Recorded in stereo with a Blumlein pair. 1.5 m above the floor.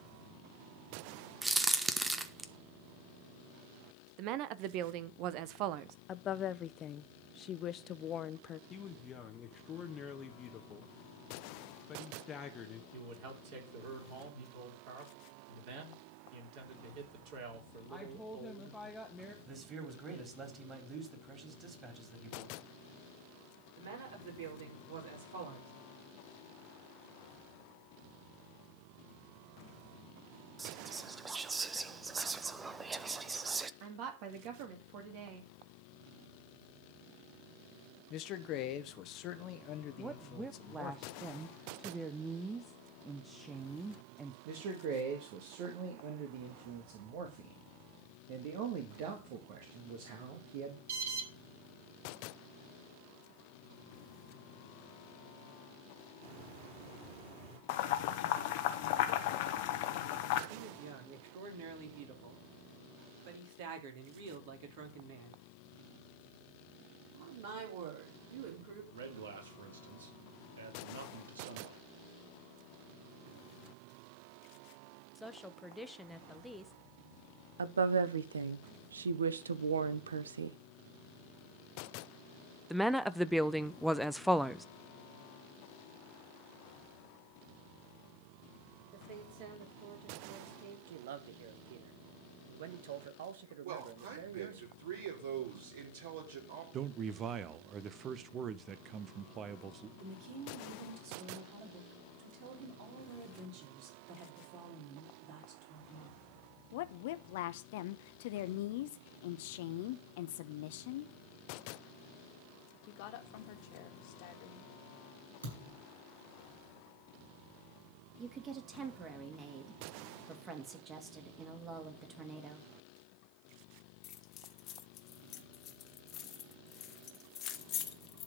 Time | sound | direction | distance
1.4 | a crack | 10° right | 1.2 m
4.2 | a woman speaking | 40° right | 0.9 m
6.1 | a woman speaking | 30° left | 0.7 m
8.7 | a man speaking | 25° left | 1.3 m
12.9 | a man speaking | 45° right | 4 m
17.9 | a woman speaking | straight ahead | 1.7 m
19.4 | a man speaking | 25° right | 4 m
23.8 | a woman speaking | 60° right | 5.5 m
30.6 | whispering | 15° right | 0.9 m
33.8 | a woman speaking | 45° right | 2 m
38.1 | a man speaking | 35° left | 1.4 m
40.0 | a woman speaking | 15° right | 1.0 m
44.5 | a man speaking | 45° right | 1.7 m
50.9 | an alarm | 60° right | 3 m
56.2 | a hiss | 45° right | 6.5 m
57.7 | boiling | 50° left | 1.3 m
60.5 | a man speaking | 50° right | 3 m
67.1 | a woman speaking | 55° right | 4 m
68.9 | a man speaking | 65° right | 3 m
75.2 | a woman speaking | straight ahead | 1.4 m
77.6 | a woman speaking | 70° right | 0.9 m
82.7 | a woman speaking | 5° right | 0.7 m
88.9 | a woman speaking | 45° right | 4.5 m
90.9 | a man speaking | 55° right | 1.5 m
93.6 | a man speaking | 55° right | 5 m
96.7 | a man speaking | 30° right | 1.2 m
100.0 | a woman speaking | 50° right | 3.5 m
106.7 | a woman speaking | 55° left | 1.1 m
112.9 | a woman speaking | 45° left | 2 m
115.4 | a thud | 65° right | 5.5 m
118.2 | a woman speaking | 25° right | 2.5 m
124.0 | keys jangling | 35° left | 1.3 m